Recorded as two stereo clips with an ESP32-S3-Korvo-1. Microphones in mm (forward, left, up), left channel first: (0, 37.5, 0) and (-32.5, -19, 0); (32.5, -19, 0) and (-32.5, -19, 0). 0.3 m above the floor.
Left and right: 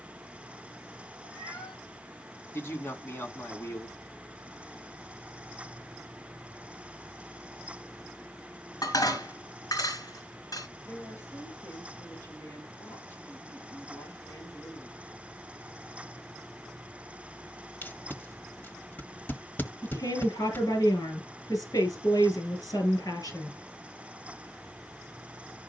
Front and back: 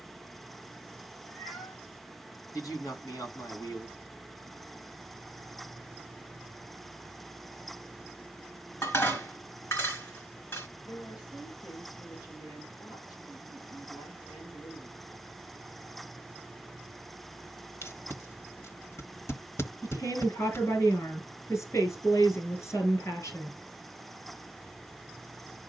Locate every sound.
1.2 s a cat meowing: 15° left, 7.5 m
2.5 s a man speaking: 10° left, 2.5 m
8.8 s dishes clattering: 45° left, 2.5 m
10.8 s a woman speaking: 5° left, 5.5 m
17.8 s tape being pulled: 15° left, 1.4 m
19.8 s a woman speaking: 40° left, 7.5 m